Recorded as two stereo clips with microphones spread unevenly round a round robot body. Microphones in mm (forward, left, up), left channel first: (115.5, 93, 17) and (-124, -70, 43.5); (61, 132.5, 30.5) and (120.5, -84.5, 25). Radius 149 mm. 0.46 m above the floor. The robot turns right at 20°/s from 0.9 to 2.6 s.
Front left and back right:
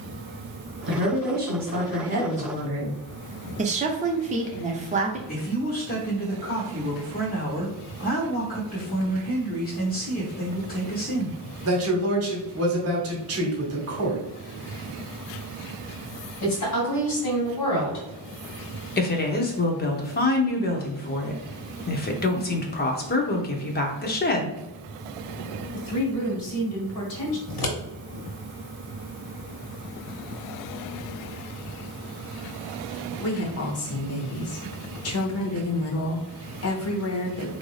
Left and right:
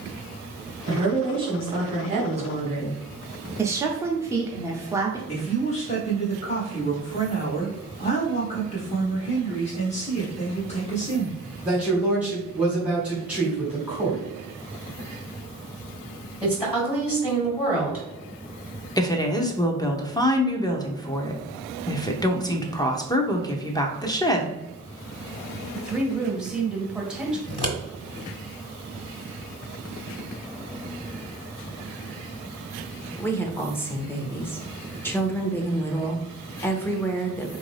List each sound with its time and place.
0.9 s a woman speaking: 125° right, 1.5 m; by 3.5 s 90° right, 1.5 m
3.6 s a woman speaking: 120° right, 0.7 m
5.3 s a man speaking: 60° left, 1.3 m
11.7 s a man speaking: 155° right, 1.6 m
16.4 s a woman speaking: 30° left, 2.5 m
19.0 s a woman speaking: 40° left, 0.9 m
25.7 s a woman speaking: 10° left, 1.8 m
27.5 s scissors: 35° left, 1.8 m
33.2 s a woman speaking: 25° left, 1.1 m